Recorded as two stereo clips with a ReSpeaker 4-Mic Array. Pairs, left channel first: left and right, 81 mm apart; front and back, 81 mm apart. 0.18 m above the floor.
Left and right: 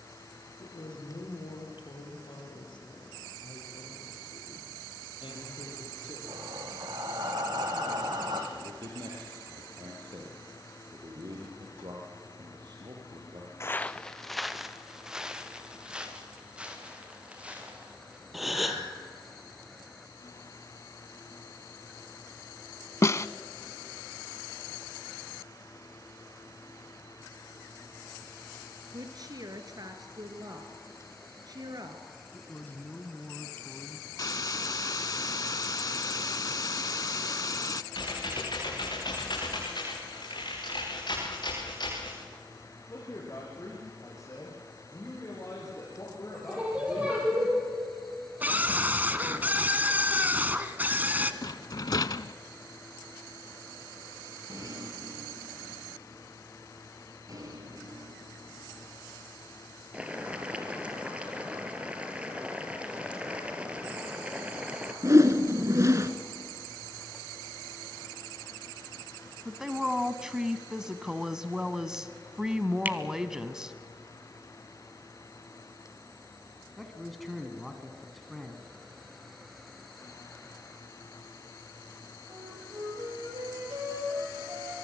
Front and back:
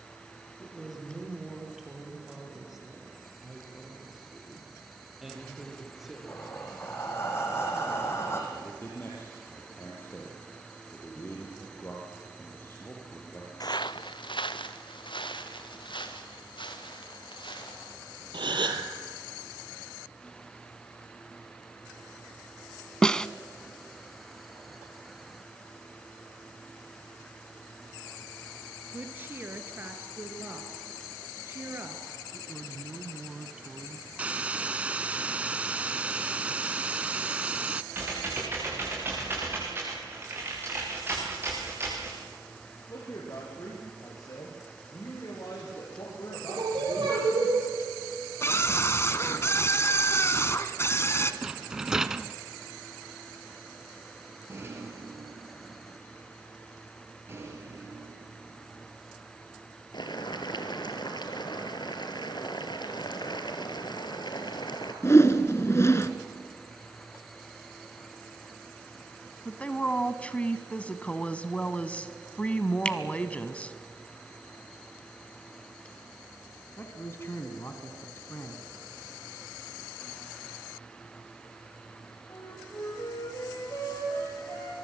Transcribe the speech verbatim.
It was no more toiling hard and as and so it could. The good next answer to the room was dark and the smoke was dark. Good cheer attracts good luck. Cheer up. It was no more toiling. Look here, Godfrey, I said. Do you realize that what we're about to do? But they were all tree physical as well as free moral agents. Dexter's turn, Rocket sprang.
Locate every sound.
0.6 s a woman speaking: 95° left, 5 m
6.3 s breathing: 60° right, 4 m
8.5 s a man speaking: 60° right, 4 m
13.6 s footsteps: 35° left, 0.6 m; by 18.2 s 15° right, 6 m
18.3 s a gasp: straight behind, 2.0 m
23.0 s a snare drum: 75° left, 0.6 m
28.9 s a woman speaking: 120° right, 2.5 m
32.3 s a woman speaking: 125° left, 1.3 m
34.2 s a hiss: 110° left, 0.5 m
37.9 s typing on a keyboard: 120° left, 8 m
42.9 s a man speaking: 40° left, 5 m
46.5 s singing: 165° right, 6 m
48.4 s a scream: 35° right, 1.5 m
51.4 s a rattle: 100° left, 0.6 m
54.5 s a rattle: 125° right, 4 m
59.9 s boiling: 15° right, 2.0 m
65.0 s a whoosh: 50° right, 1.2 m
69.5 s a woman speaking: 25° right, 1.0 m
72.8 s a finger snap: 55° right, 1.0 m
76.8 s a man speaking: straight ahead, 1.7 m
82.3 s a flute: 45° right, 4.5 m